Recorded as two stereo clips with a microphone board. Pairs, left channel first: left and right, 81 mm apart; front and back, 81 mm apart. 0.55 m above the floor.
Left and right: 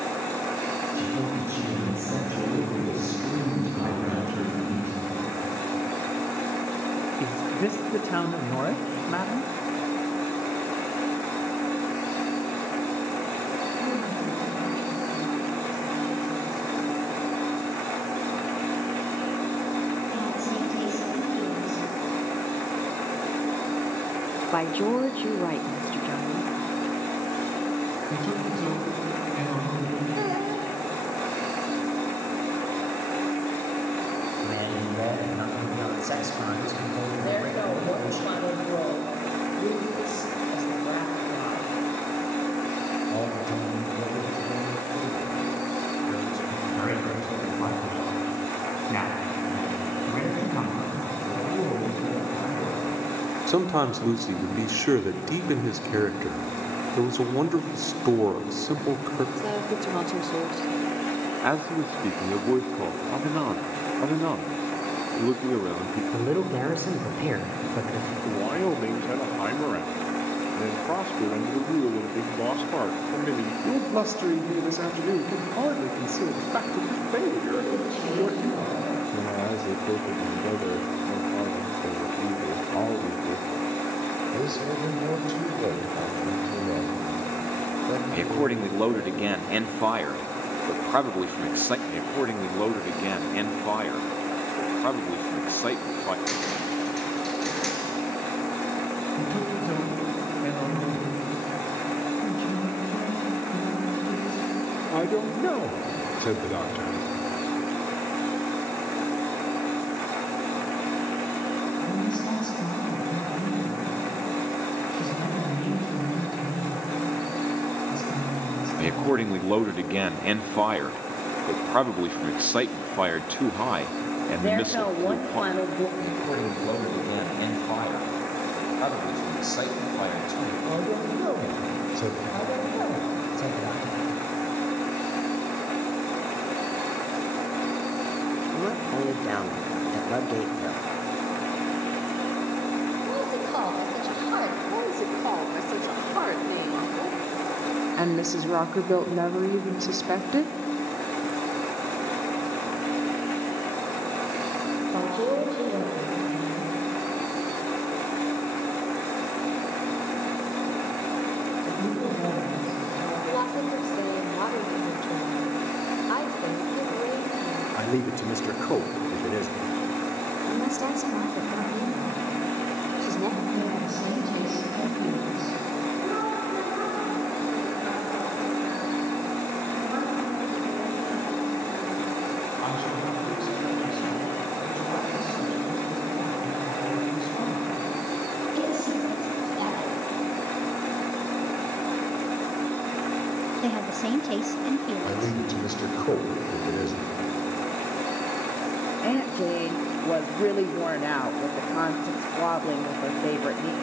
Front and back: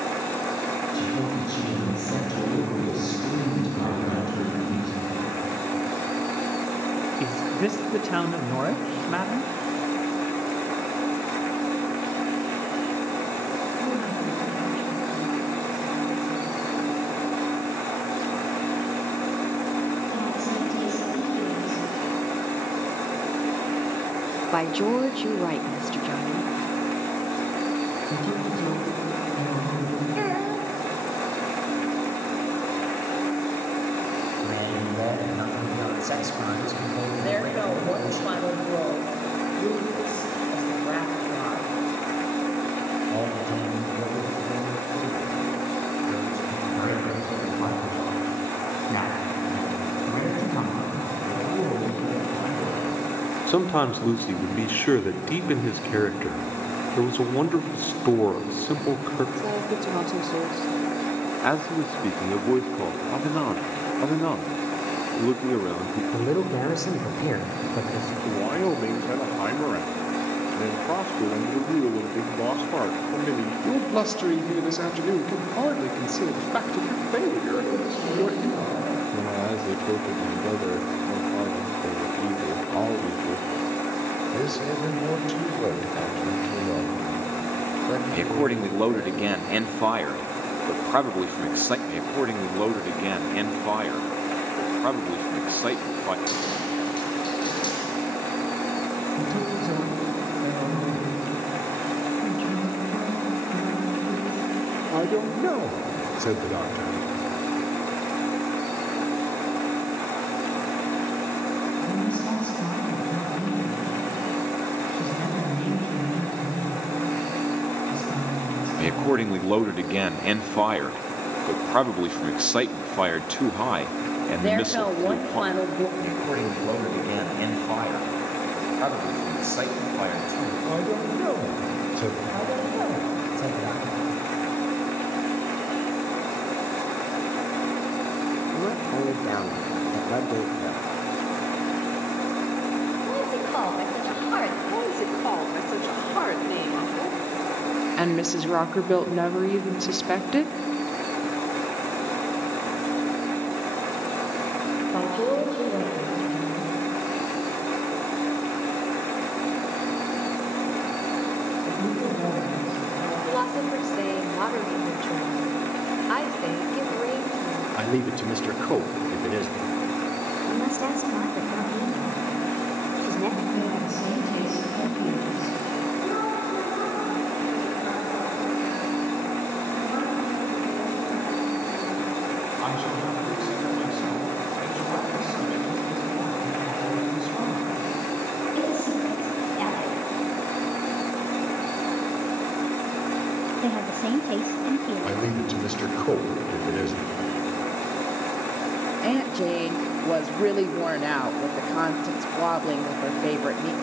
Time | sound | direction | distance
0.9 | a woman speaking | 30° right | 9 m
7.2 | a man speaking | 100° left | 0.8 m
13.8 | a woman speaking | 100° right | 6 m
20.1 | a woman speaking | 40° left | 6.5 m
24.5 | a woman speaking | 75° left | 0.7 m
28.1 | a man speaking | 5° left | 5.5 m
30.1 | a child speaking | 115° right | 1.7 m
34.4 | a man speaking | 135° right | 3.5 m
37.2 | a woman speaking | 75° left | 3 m
43.1 | a man speaking | 125° left | 3 m
46.8 | a man speaking | 35° left | 5 m
51.2 | a man speaking | 140° left | 5.5 m
53.5 | a man speaking | 60° right | 1.1 m
59.4 | a woman speaking | 175° right | 1.0 m
61.4 | a man speaking | 50° right | 0.6 m
66.1 | a man speaking | 30° right | 1.7 m
68.2 | a man speaking | 35° left | 0.9 m
73.6 | a man speaking | 80° right | 1.3 m
77.5 | a man speaking | 15° left | 10 m
79.1 | a man speaking | 105° left | 0.8 m
84.3 | a man speaking | 85° right | 2.5 m
88.1 | a man speaking | 135° right | 0.8 m
91.9 | a man speaking | 130° left | 0.7 m
96.3 | a cupboard door | 5° left | 5 m
99.2 | a man speaking | 155° left | 3.5 m
102.2 | a man speaking | 105° left | 5 m
104.9 | a man speaking | 150° left | 1.6 m
111.8 | a woman speaking | 75° left | 5.5 m
118.8 | a man speaking | 125° right | 0.6 m
124.4 | a woman speaking | 90° left | 1.1 m
126.0 | a man speaking | 120° left | 3 m
130.7 | a man speaking | 110° right | 2.5 m
132.3 | a man speaking | 125° left | 3 m
138.5 | a man speaking | straight ahead | 1.1 m
143.1 | a woman speaking | 65° right | 2.5 m
144.7 | a woman speaking | 50° right | 1.8 m
148.0 | a woman speaking | 95° right | 0.8 m
154.9 | a woman speaking | 70° right | 2.5 m
161.7 | a woman speaking | 55° left | 9.5 m
163.3 | a woman speaking | 80° left | 1.6 m
167.8 | a man speaking | 115° left | 1.2 m
170.5 | a woman speaking | 125° right | 2 m
173.5 | a woman speaking | 55° right | 6.5 m
176.0 | a woman speaking | 30° right | 7.5 m
182.6 | a man speaking | 100° left | 6 m
188.6 | a woman speaking | 70° right | 5.5 m
193.6 | a woman speaking | 175° left | 0.6 m
195.0 | a man speaking | 80° left | 2.5 m
199.0 | a woman speaking | 90° left | 0.6 m